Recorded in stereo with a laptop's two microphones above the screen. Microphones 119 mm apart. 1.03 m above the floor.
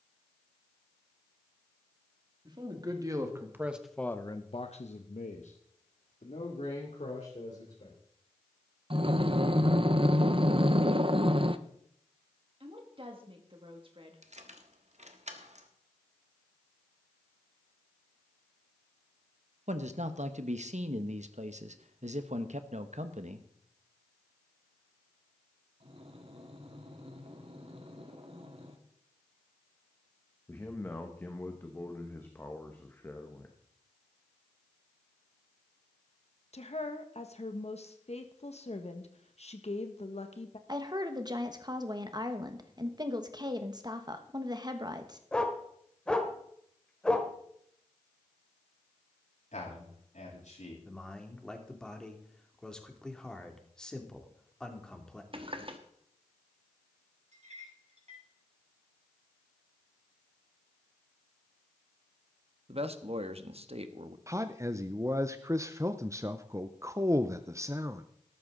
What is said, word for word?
We found a good deal of compressed fodder and boxes of maize, but no grain crushed as expected. And what does make the roads red? One does not like to be seen in these places, as if one kept no company. To him now Gimlet devoted his powers of shadowing. To her, as her most faithful servant, she gave the lucky... Ba- I had heard of the Giant's Causeway in Ireland, and Fingal's Cave in Staffa, one of the Hebrides. Adam, added she, the mind, like the body, grows quickly hard, simple, uncomplex. The best lawyers in the state were... Hot as he was, Chris felt himself go cold at the sound.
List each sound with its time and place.
2.5 s a man speaking: 35° right (ahead or behind), 2 m; by 8.0 s 65° left (ahead or behind), 4 m
8.9 s breathing: 45° right (ahead or behind), 0.7 m
12.6 s a woman speaking: 45° right (ahead or behind), 2.0 m
14.2 s keys jangling: 70° right (ahead or behind), 1.3 m
19.7 s a man speaking: 70° right (ahead or behind), 0.9 m
25.8 s breathing: 50° right (ahead or behind), 2 m
30.5 s a man speaking: 15° left (ahead or behind), 1.0 m
36.5 s a woman speaking: 60° left (ahead or behind), 1.4 m
40.7 s a woman speaking: 35° right (ahead or behind), 1.1 m
45.3 s a dog barking: 5° left (ahead or behind), 1.2 m
49.5 s a man speaking: 85° left, 8 m
50.9 s a man speaking: 5° left (ahead or behind), 2.5 m
55.3 s a running tap: 45° right (ahead or behind), 1.1 m
57.3 s a clink: 60° right (ahead or behind), 4.5 m
62.7 s a man speaking: 55° right (ahead or behind), 1.2 m
64.3 s a man speaking: 25° right (ahead or behind), 0.6 m